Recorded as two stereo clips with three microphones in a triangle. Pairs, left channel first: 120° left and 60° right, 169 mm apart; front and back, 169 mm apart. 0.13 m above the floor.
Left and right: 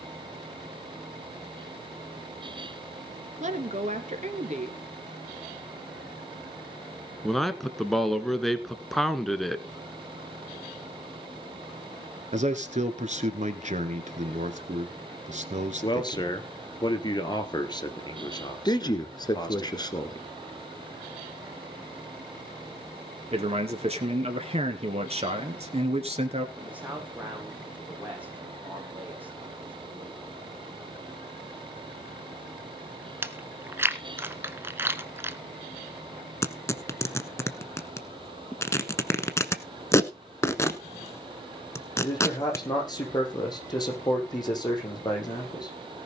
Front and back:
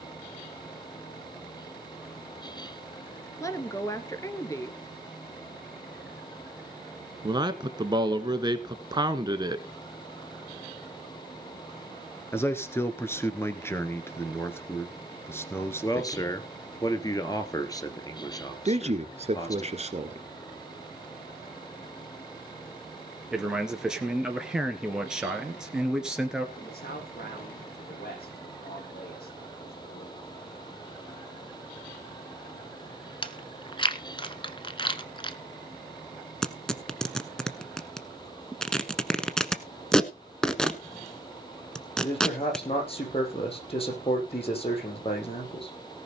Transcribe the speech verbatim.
Let him go after Andy. When I put the ball over, they pounded it. As I still pursued my journey to the northward, the snows Well, thickened. Sir, what have you to offer? Said the English officer. Did you? Said Felicia slowly. It reminds the fisherman of a heron he once shot at, and which sent out from the south round to the west on blades. It is perhaps not superfluous to support these assertions by examples.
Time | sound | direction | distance
3.4 | a woman speaking | 60° right | 1.5 m
7.2 | a man speaking | 155° right | 1.1 m
12.3 | a man speaking | 70° right | 1.6 m
15.8 | a man speaking | 65° left | 1.7 m
18.6 | a man speaking | 170° left | 1.5 m
23.3 | a man speaking | 95° right | 1.6 m
26.6 | a man speaking | 20° left | 6.5 m
33.2 | chewing | straight ahead | 0.9 m
36.4 | tearing paper | 80° left | 1.1 m
42.0 | a man speaking | 55° left | 6.5 m